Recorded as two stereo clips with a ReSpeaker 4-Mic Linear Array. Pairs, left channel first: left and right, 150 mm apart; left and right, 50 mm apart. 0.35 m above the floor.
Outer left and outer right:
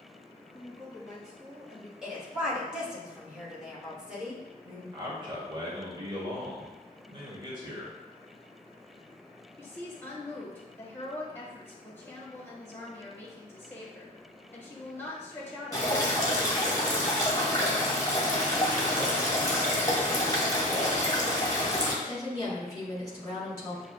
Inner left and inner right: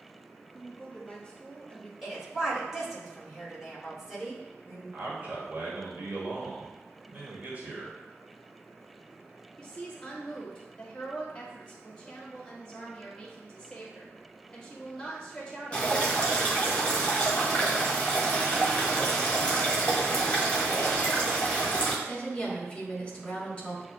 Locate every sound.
0.5 s a woman speaking: 20° left (ahead or behind), 1.1 m
2.0 s a woman speaking: 5° right (ahead or behind), 1.5 m
4.9 s a man speaking: 30° right (ahead or behind), 1.2 m
9.6 s a woman speaking: 15° left (ahead or behind), 1.0 m
15.7 s dripping: 25° left (ahead or behind), 1.4 m
22.1 s a woman speaking: 25° left (ahead or behind), 1.9 m